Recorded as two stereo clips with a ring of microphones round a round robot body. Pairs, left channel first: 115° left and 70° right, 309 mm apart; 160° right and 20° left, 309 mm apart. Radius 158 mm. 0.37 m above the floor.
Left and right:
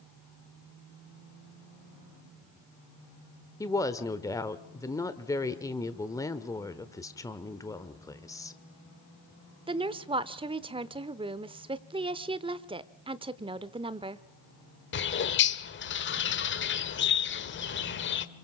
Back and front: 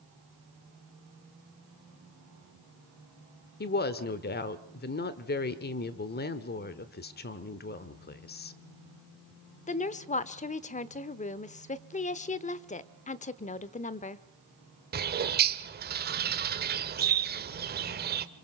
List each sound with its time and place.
3.6 s a woman speaking: 175° right, 1.1 m
9.7 s a woman speaking: 120° right, 0.8 m
14.9 s a bird: 70° left, 1.0 m